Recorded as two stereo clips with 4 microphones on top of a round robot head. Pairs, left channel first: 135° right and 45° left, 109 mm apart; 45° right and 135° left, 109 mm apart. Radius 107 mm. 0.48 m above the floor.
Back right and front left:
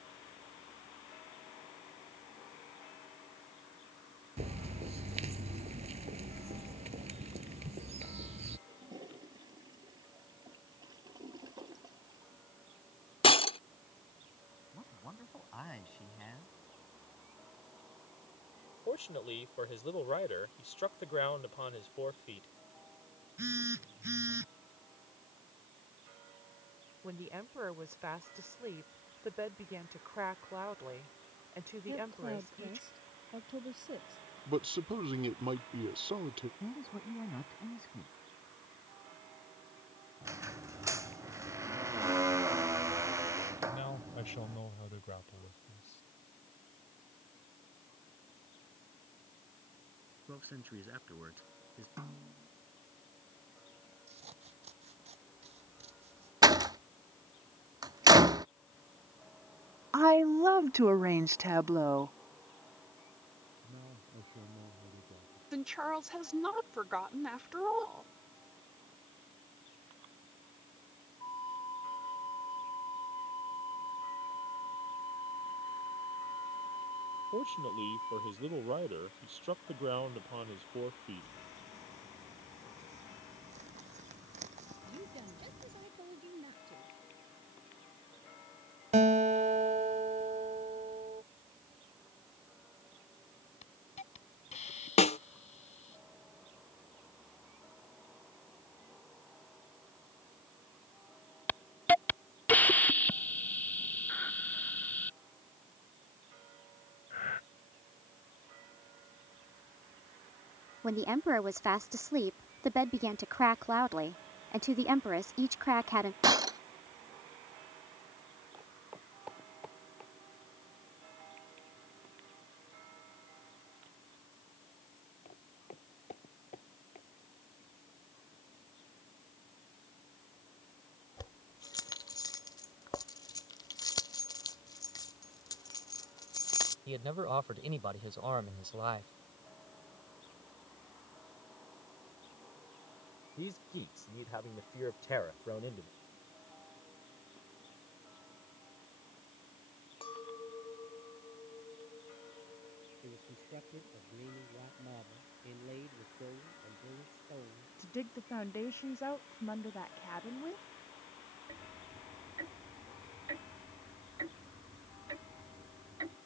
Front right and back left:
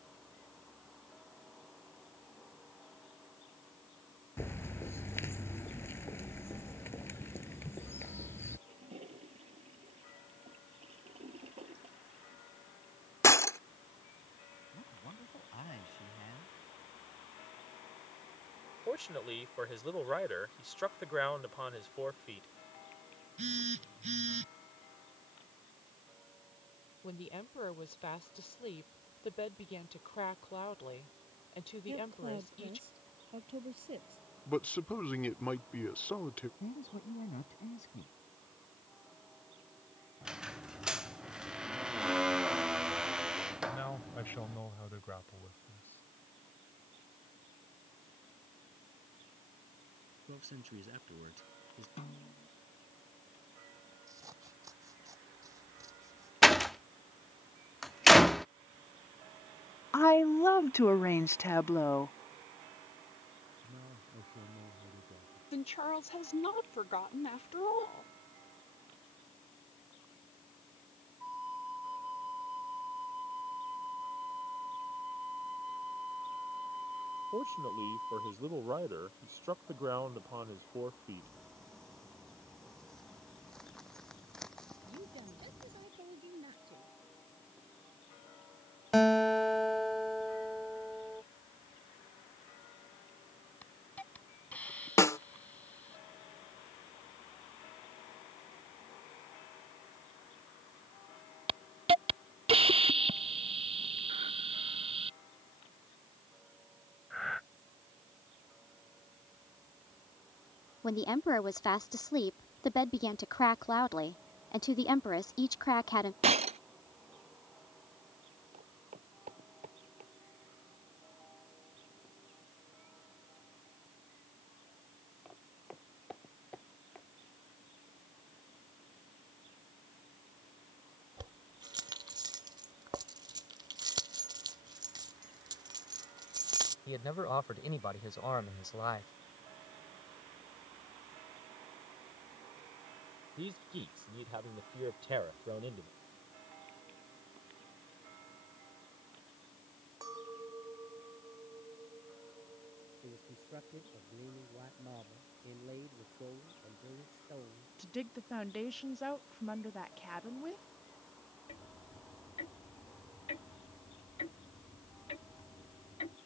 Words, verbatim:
Fortunately for his little rider, he struck the ground upon his four feet. When the emperor was fast asleep, the bed began to crack loudly, and to the empress each... October sixth. But supposing it might be a solitary... That is what you are not asking. Now I shall know how to grapple with this. Twelve centuries afterwards, his... I love to arrange tableau. Now I shall know how to grapple. Then Charles has not forgotten after all. Fortunately for his little rider, he struck the ground upon his four feet. You've done just as I told you not to. When the emperor was fast asleep, the bed began to crack loudly, and to the empress each crack had a... He had never offered anybody his arm in his life. These geeks need having the fear of terror thrown into them. It was constructed of gleaming white marble, inlaid with gold and brilliant stones. To dig the foundations out from under that cabin with?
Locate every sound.
4.4 s a bird: 25° left
8.7 s a toilet flushing: 100° left
13.2 s breaking glass: 110° right
14.7 s a man speaking: 50° right
18.9 s a man speaking: 140° right
23.4 s a phone buzzing: 115° left
27.0 s a woman speaking: 20° right
31.9 s a woman speaking: 95° left
34.5 s a man speaking: 30° left
36.6 s a man speaking: 55° right
40.2 s a squeak: 55° left
43.7 s a man speaking: 120° right
50.3 s a man speaking: 120° left
52.0 s a snare drum: 20° right
54.1 s scissors: 70° left
56.4 s a door slam: 40° left
59.9 s a woman speaking: 5° left
63.6 s a man speaking: 90° left
65.5 s a woman speaking: 40° right
71.2 s a flute: 145° right
77.3 s a man speaking: 70° left
81.2 s crumpling: 40° left
84.9 s a woman speaking: 85° left
88.9 s a guitar: 40° left
93.6 s a hiss: 125° right
95.0 s a snare drum: 110° right
101.5 s a hiss: 155° left
107.1 s breathing: 135° right
110.8 s a woman speaking: 5° right
116.2 s breaking glass: 105° left
118.5 s footsteps: 110° left; by 120.1 s 140° left
125.2 s footsteps: 135° right; by 127.1 s 125° right
131.2 s keys jangling: straight behind
136.9 s a man speaking: 5° left
143.4 s a man speaking: 170° left
150.0 s a clink: 170° right
153.0 s a man speaking: 70° left
157.8 s a woman speaking: 135° right
161.5 s ticking: 10° right